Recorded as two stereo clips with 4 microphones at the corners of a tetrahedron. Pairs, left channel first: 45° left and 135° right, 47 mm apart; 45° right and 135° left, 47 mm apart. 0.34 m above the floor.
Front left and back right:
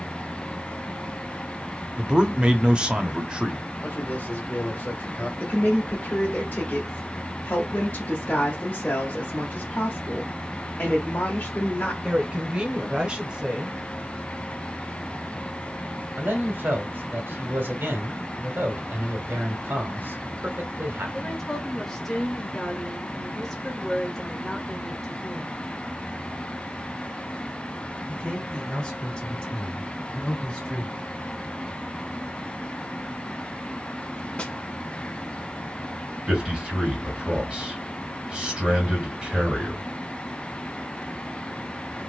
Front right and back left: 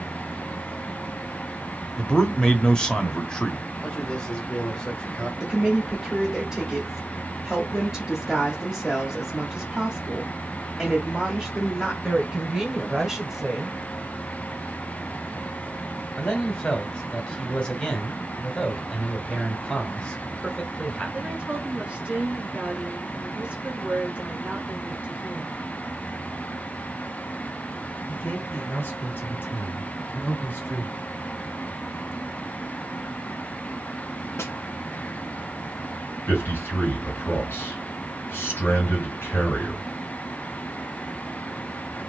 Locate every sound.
2.0 s a man speaking: 95° right, 0.9 m
3.8 s a man speaking: 20° left, 1.5 m
5.4 s a woman speaking: 60° left, 1.3 m
12.0 s a woman speaking: 165° right, 1.0 m
16.2 s a man speaking: 115° right, 1.5 m
21.1 s a woman speaking: 110° left, 1.5 m
28.1 s a man speaking: 20° right, 2 m
34.4 s a snare drum: 20° right, 0.9 m
36.3 s a man speaking: 65° right, 2.5 m